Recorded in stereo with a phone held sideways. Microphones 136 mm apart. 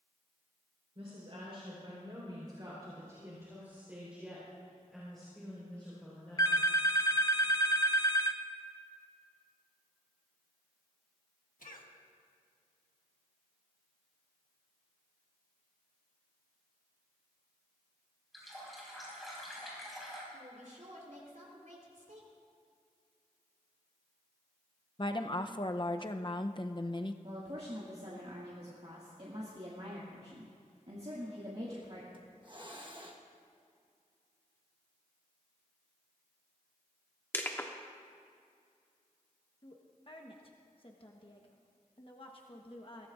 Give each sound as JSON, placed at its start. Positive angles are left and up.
{"t": 0.9, "sound": "a woman speaking", "side_deg": -50, "distance_m": 4.0}
{"t": 6.4, "sound": "a phone ringing", "side_deg": 25, "distance_m": 0.6}
{"t": 11.6, "sound": "a cough", "side_deg": 85, "distance_m": 1.8}
{"t": 18.3, "sound": "a running tap", "side_deg": 0, "distance_m": 5.0}
{"t": 20.3, "sound": "a woman speaking", "side_deg": -70, "distance_m": 3.5}
{"t": 25.0, "sound": "a woman speaking", "side_deg": 35, "distance_m": 0.6}
{"t": 27.2, "sound": "a woman speaking", "side_deg": -45, "distance_m": 1.9}
{"t": 32.1, "sound": "a hiss", "side_deg": -35, "distance_m": 1.3}
{"t": 37.3, "sound": "crushing", "side_deg": 15, "distance_m": 1.1}
{"t": 39.6, "sound": "a woman speaking", "side_deg": 40, "distance_m": 1.1}